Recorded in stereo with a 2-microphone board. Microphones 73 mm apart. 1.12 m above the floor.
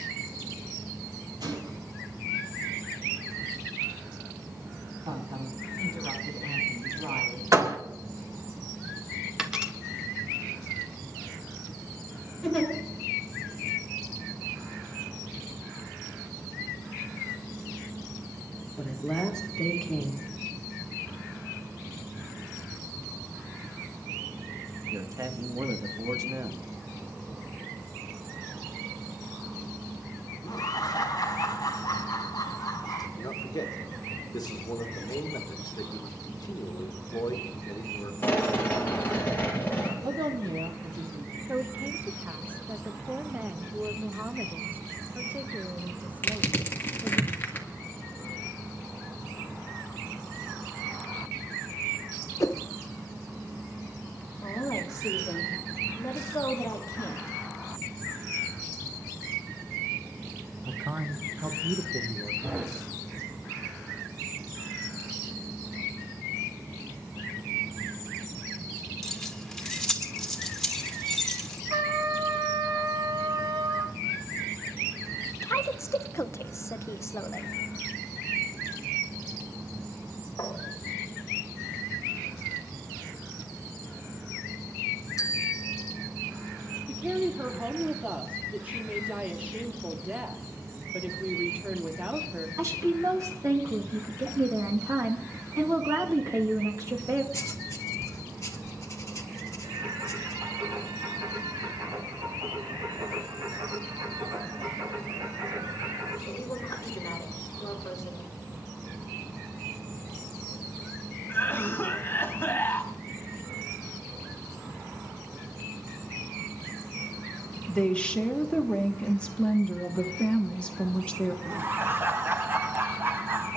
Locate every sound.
1.4 s a gunshot: 70° right (ahead or behind), 8.5 m
5.0 s a woman speaking: 80° right, 9 m
7.5 s a door slam: 45° right (ahead or behind), 1.9 m
9.4 s a dropped coin: 10° right (ahead or behind), 1.5 m
12.4 s a giggle: 5° left (ahead or behind), 5.5 m
18.8 s a woman speaking: 10° left (ahead or behind), 3 m
24.9 s a man speaking: 55° right (ahead or behind), 1.6 m
30.4 s laughter: 60° left (ahead or behind), 4 m
33.2 s a man speaking: 65° left (ahead or behind), 1.6 m
38.2 s a rattle: 30° left (ahead or behind), 4.5 m
40.0 s a woman speaking: 80° right, 2.5 m
41.5 s a woman speaking: 25° right (ahead or behind), 0.9 m
46.2 s crushing: 30° left (ahead or behind), 1.8 m
52.4 s a whoosh: 50° left (ahead or behind), 0.5 m
54.4 s a woman speaking: 45° left (ahead or behind), 2.5 m
60.6 s a man speaking: 30° right (ahead or behind), 0.9 m
62.4 s a thud: 20° right (ahead or behind), 3 m
69.0 s keys jangling: 5° left (ahead or behind), 1.8 m
71.7 s a trumpet: 85° right, 8.5 m
75.4 s a woman speaking: 40° left (ahead or behind), 0.6 m
80.4 s tapping: 50° left (ahead or behind), 4 m
85.2 s a bell: 45° left (ahead or behind), 0.6 m
86.9 s a woman speaking: 25° right (ahead or behind), 2.5 m
92.6 s a woman speaking: 50° right (ahead or behind), 1.6 m
97.3 s writing: 45° left (ahead or behind), 1.6 m
99.6 s singing: 90° right, 6 m
106.3 s a woman speaking: 45° left (ahead or behind), 4 m
111.3 s a cough: 30° left (ahead or behind), 1.7 m
117.7 s a woman speaking: 15° left (ahead or behind), 1.4 m
121.5 s laughter: 30° right (ahead or behind), 0.8 m